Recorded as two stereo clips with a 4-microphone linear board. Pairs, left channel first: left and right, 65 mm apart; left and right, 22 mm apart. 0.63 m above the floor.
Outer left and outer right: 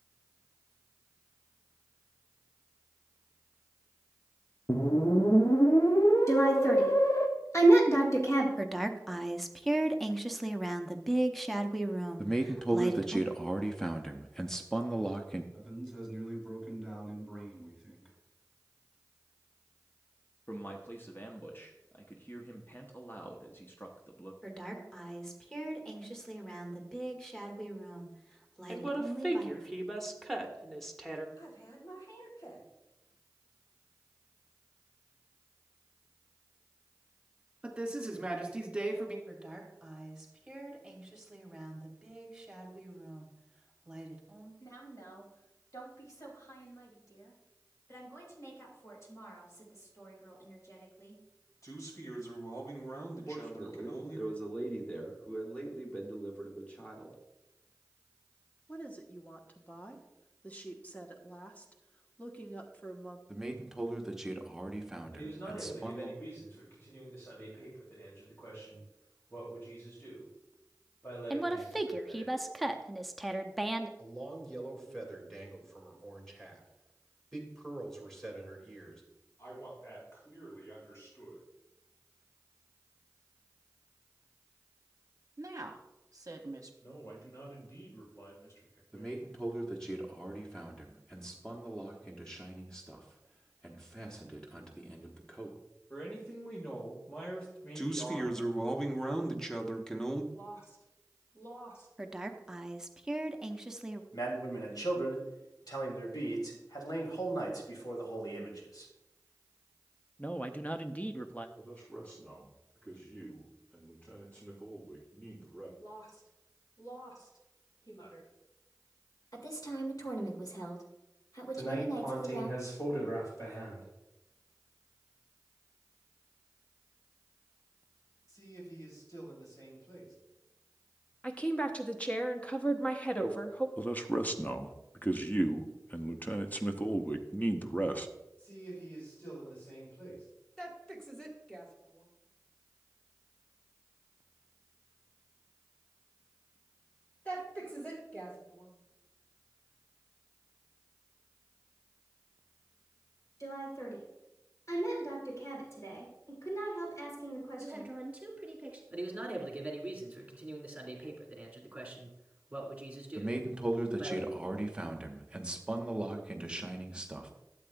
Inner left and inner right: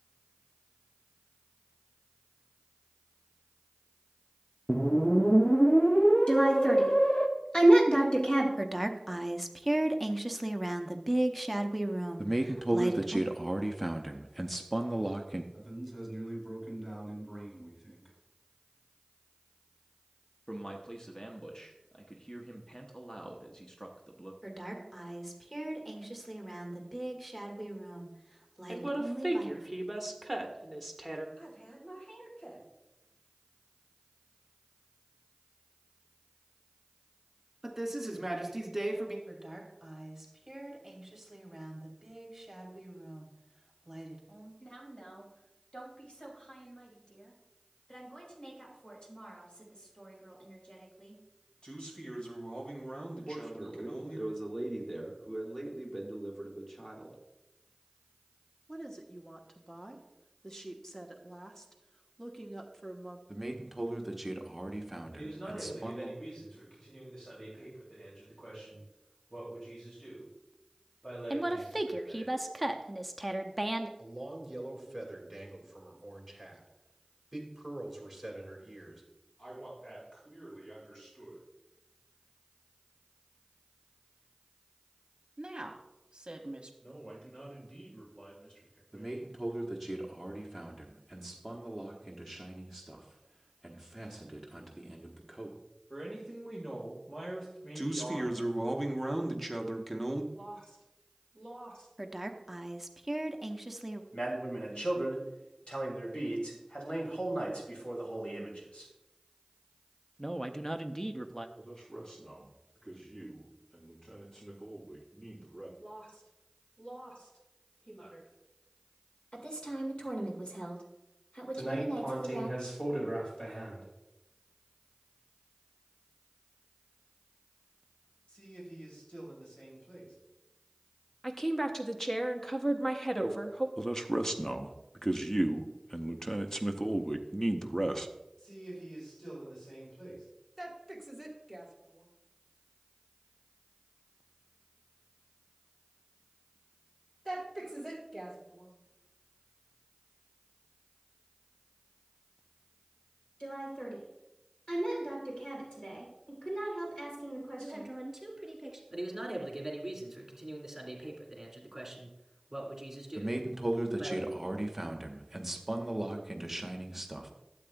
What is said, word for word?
July thirtieth. I met Doctor Kemp. Her dark eyes peered anxiously around the big, shadowy room. The maiden told her that she had already found him and spun the lock in. Evans has nearly broken down in brain, we think. From my place of ambush, I could hear him pant aloud as he struck the blue. Her dark eyes peered anxiously around the big, shadowy room. And what a figure he must cut in his tattered. I've had my hair cut. But this is His Majesty's day for being. Her dark eyes peered anxiously around the big, shadowy room, lighted only. Now, no, don't be so high and mighty, dear. But I'm going to make up for it tomorrow, said the story girl energetically. Two spheres revolving around each other can only. There was a lady there who had lately been delivered of a child. What is it you want to buy? The sheep said at last, looking up for a month. The maiden told her that she had already found him. It is not and spun many reasons for continuing the Sunday paper that answered the question, what would Jesus do? And what a figure he must cut in his tattered band. A long yellow feather dangled from her orange hat. Big pearls were set in her ears. I want that clearly understood. Now, said Miss. No, I do not indeed, replied Mister Pickford. The maiden told her that she had already found him, and spun the lock into shining stuff, and fastened it onto the end of the coat. For anything we know, my earth may Two spheres revolving round each other can only. Lost. Lost. Her dark eyes peered anxiously. Men, women, and children, telling their beads, had lain whole nights before the holy images. No, I do not indeed, replied. Let us rest now, because you and Lieutenant Smith Oldwick need the rest. Lost. Lost, he muttered. At this time, a tournament was held. At which the night haunting has photographed by hand. See if he is still in the same place. I came back to the chair and covered my head over. Hope Let us rest now, because you and Lieutenant Smith Oldwick need the rest. See if he is still in the same place. That fixes it, gasped one. That fixes it, gasped one. July thirtieth. I met Doctor Cabot today and could not help asking the question. You have drawn two pretty pictures. But he was not able to give any reasons for continuing the Sunday paper that answered the question, what would Jesus do? The maiden told her that but she had already found him and spun the lock into shining stuff.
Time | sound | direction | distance
4.7 | a whoosh | 55° left (ahead or behind) | 0.8 m
6.3 | a woman speaking | 50° left (ahead or behind) | 1.6 m
8.6 | a woman speaking | centre (ahead or behind) | 0.6 m
12.2 | a man speaking | 5° left (ahead or behind) | 0.5 m
15.5 | a man speaking | 10° left (ahead or behind) | 4 m
20.5 | a man speaking | 35° left (ahead or behind) | 0.8 m
24.4 | a woman speaking | 10° left (ahead or behind) | 1.7 m
28.7 | a woman speaking | 5° left (ahead or behind) | 1.3 m
31.4 | a woman speaking | 65° left (ahead or behind) | 3.5 m
37.6 | a man speaking | 15° right (ahead or behind) | 1.7 m
39.3 | a woman speaking | 10° right (ahead or behind) | 2.5 m
44.6 | a woman speaking | 60° left (ahead or behind) | 3 m
47.9 | a woman speaking | 50° left (ahead or behind) | 4 m
51.6 | a man speaking | 55° left (ahead or behind) | 2.5 m
53.3 | a man speaking | 20° left (ahead or behind) | 2.0 m
58.7 | a woman speaking | 25° left (ahead or behind) | 1.2 m
63.3 | a man speaking | 5° right (ahead or behind) | 0.9 m
65.1 | a man speaking | 45° left (ahead or behind) | 3 m
71.3 | a woman speaking | centre (ahead or behind) | 0.6 m
74.0 | a man speaking | 5° left (ahead or behind) | 2 m
79.4 | a man speaking | 40° left (ahead or behind) | 4.5 m
85.4 | a woman speaking | 50° right (ahead or behind) | 0.8 m
86.8 | a man speaking | 50° left (ahead or behind) | 3.5 m
88.9 | a man speaking | 10° left (ahead or behind) | 1.1 m
95.9 | a man speaking | 25° left (ahead or behind) | 1.9 m
97.8 | a man speaking | 10° left (ahead or behind) | 0.9 m
100.3 | a woman speaking | 40° left (ahead or behind) | 4 m
102.0 | a woman speaking | 10° right (ahead or behind) | 0.7 m
104.1 | a man speaking | 80° left | 3 m
110.2 | a man speaking | 25° left (ahead or behind) | 0.6 m
111.6 | a man speaking | 35° left (ahead or behind) | 3 m
115.8 | a woman speaking | 75° left (ahead or behind) | 5 m
119.3 | a woman speaking | 70° left (ahead or behind) | 1.9 m
121.5 | a man speaking | 55° left (ahead or behind) | 4 m
128.3 | a man speaking | 65° left (ahead or behind) | 3 m
131.2 | a woman speaking | 20° left (ahead or behind) | 0.8 m
133.8 | a man speaking | 25° left (ahead or behind) | 0.7 m
138.4 | a man speaking | 30° left (ahead or behind) | 4 m
140.6 | a woman speaking | 10° left (ahead or behind) | 1.7 m
147.2 | a woman speaking | 30° left (ahead or behind) | 3.5 m
153.4 | a woman speaking | 55° left (ahead or behind) | 3 m
157.6 | a woman speaking | 20° right (ahead or behind) | 2.5 m
158.9 | a man speaking | 20° right (ahead or behind) | 2 m
163.2 | a man speaking | 15° right (ahead or behind) | 1.0 m